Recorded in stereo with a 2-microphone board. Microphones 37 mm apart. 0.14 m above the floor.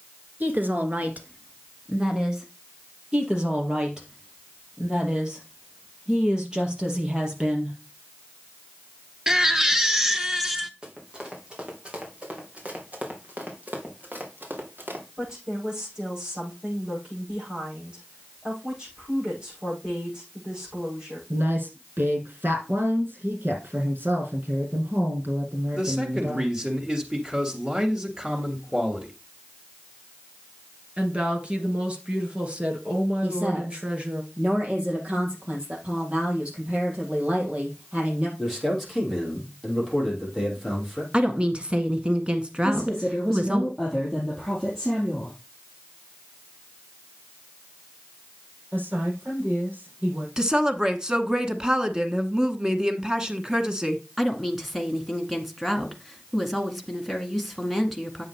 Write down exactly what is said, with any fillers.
Keith is all right. That is, Keith is all right. That is, he is just as he has been. But there was still something lurking behind, of which prudence forbade the disclosure. Nice big fat ones he kept for himself and carried them home to let them rip. The second reason is because light is a common quality. And Balki the most beautiful said, "O my he lord says, and treasure." Nor is it of consequence that Paul values comparatively lightly, having no... Their scouts came in and reported that they had found Fred. I don't mean to say anything against Drought. This visitor was, was no o- other than the prophet Samuel. Aside from this, he would... To celebrate so great a paladin have moved me the impassioned courtesy. I don't mean to say anything against Drought, who has always been a very useful man to your party.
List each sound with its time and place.
0.4 s a woman speaking: 50° right (ahead or behind), 2 m; by 2.5 s 5° right (ahead or behind), 1.6 m
3.1 s a woman speaking: 20° right (ahead or behind), 3.5 m
9.3 s a baby crying: 10° right (ahead or behind), 1.0 m
10.8 s running footsteps: 20° right (ahead or behind), 5 m; by 15.1 s 60° right (ahead or behind), 4 m
15.2 s a woman speaking: 20° right (ahead or behind), 9.5 m
21.3 s a woman speaking: 65° right (ahead or behind), 5.5 m
25.7 s a man speaking: 15° right (ahead or behind), 1.6 m
31.0 s a woman speaking: 30° right (ahead or behind), 2.5 m
33.2 s a woman speaking: 35° right (ahead or behind), 5 m
38.4 s a man speaking: centre (ahead or behind), 6 m
41.1 s a woman speaking: 25° right (ahead or behind), 1.4 m
42.6 s a woman speaking: 5° left (ahead or behind), 4 m
48.7 s a woman speaking: 50° right (ahead or behind), 7 m
50.4 s a woman speaking: 20° right (ahead or behind), 1.1 m
54.2 s a woman speaking: centre (ahead or behind), 1.7 m